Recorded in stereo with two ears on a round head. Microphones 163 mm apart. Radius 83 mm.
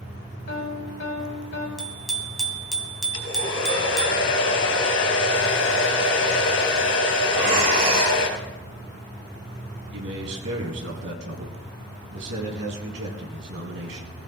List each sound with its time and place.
0.5 s a piano: 70° left (ahead or behind), 3 m
1.8 s a bicycle bell: centre (ahead or behind), 2.5 m
3.1 s a hair dryer: 75° left (ahead or behind), 3 m
7.3 s breathing: 45° right (ahead or behind), 7 m
9.9 s a man speaking: 75° right (ahead or behind), 3.5 m